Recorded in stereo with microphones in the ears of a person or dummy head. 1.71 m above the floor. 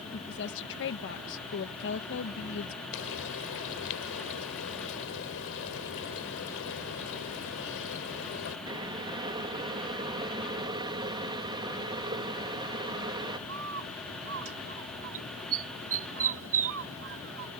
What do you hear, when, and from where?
0.1 s a woman speaking: 70° left (ahead or behind)
2.9 s frying: 75° left (ahead or behind)
8.7 s boiling: 25° right (ahead or behind)
13.5 s a bird: 75° right (ahead or behind)